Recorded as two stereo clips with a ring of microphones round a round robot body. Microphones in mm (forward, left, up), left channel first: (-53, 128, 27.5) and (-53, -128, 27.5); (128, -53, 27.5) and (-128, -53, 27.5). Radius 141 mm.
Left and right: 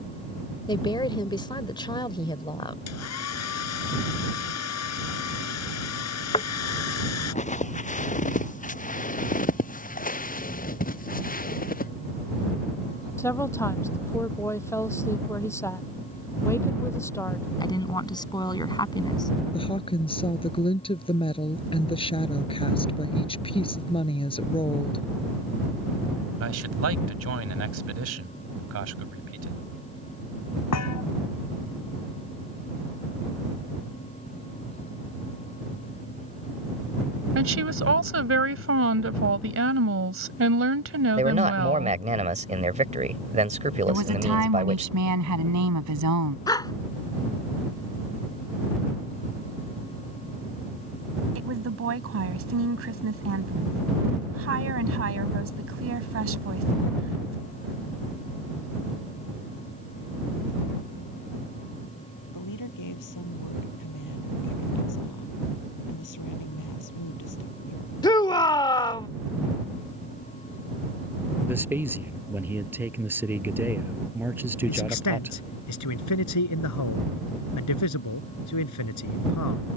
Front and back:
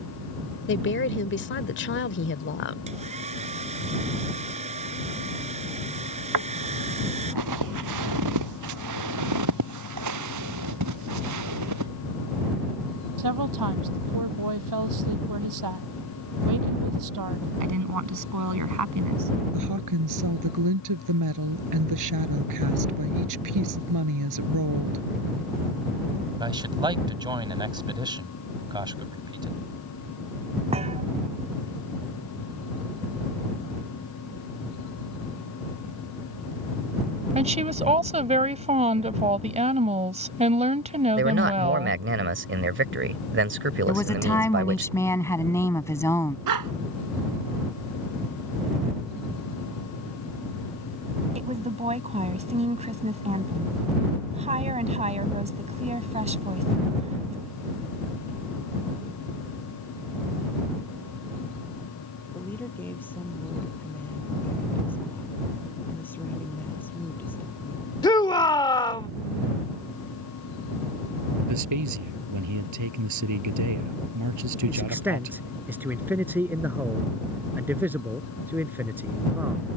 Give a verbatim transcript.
They buried him beside the child he had loved. Several times the poor boy fell asleep where he sat, wakened with a start. I didn't want to spoil your happiness. The Hawkins saw the glint of the metal and the shadow cast by each piece of money as it rolled. I should like to join an expedition, Koshka repeated. And she was also very fond of all the animals, and learned to know them well. They were not more magnanimous in their victory than scrupulous in the means by which... There was a time when each man had a name of his own. It was the boy choir singing Christmas anthems. Higher and higher rose the clear, fresh voices. The leader gave some word of command, and the surrounding mass moved as if to um! Vespasian, when he had taken the city Gadea, marches to Jotapata. Its extent is to infinity in the whole, and divisible to infinity in part.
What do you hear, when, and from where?
0.7 s a woman speaking: 20° left
2.9 s a hair dryer: 110° left
6.3 s footsteps: 160° left; by 11.9 s 145° left
13.2 s a woman speaking: 170° left
17.6 s a woman speaking: 165° left
19.5 s a woman speaking: 160° left
26.4 s a man speaking: 110° right
30.7 s a thud: 110° left
37.4 s a woman speaking: 120° right
41.2 s a man speaking: 150° right
43.9 s a woman speaking: 80° right
46.5 s a dog barking: 165° left
51.4 s a woman speaking: 115° right
62.3 s a woman speaking: 85° left
68.0 s a shout: 45° left
71.5 s a man speaking: 175° right
74.7 s a man speaking: 95° left